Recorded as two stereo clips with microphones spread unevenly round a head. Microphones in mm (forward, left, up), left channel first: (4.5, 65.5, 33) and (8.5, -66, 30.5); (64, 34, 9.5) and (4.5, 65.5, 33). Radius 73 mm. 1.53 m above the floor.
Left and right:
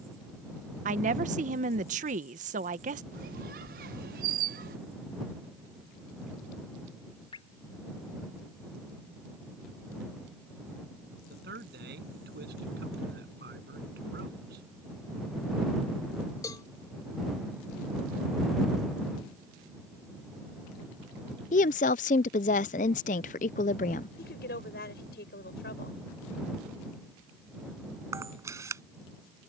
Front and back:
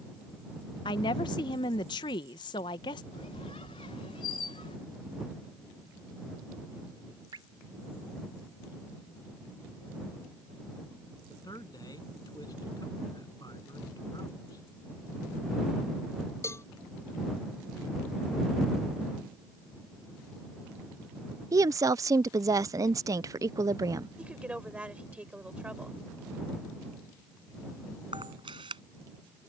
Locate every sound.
0.8 s a woman speaking: 55° right
3.1 s a squeak: 70° right
7.3 s dripping: 150° left
11.3 s a man speaking: 90° right
16.4 s a cowbell: 25° left
21.5 s a woman speaking: 125° left
24.2 s a woman speaking: 85° left
28.1 s a camera shutter: 160° right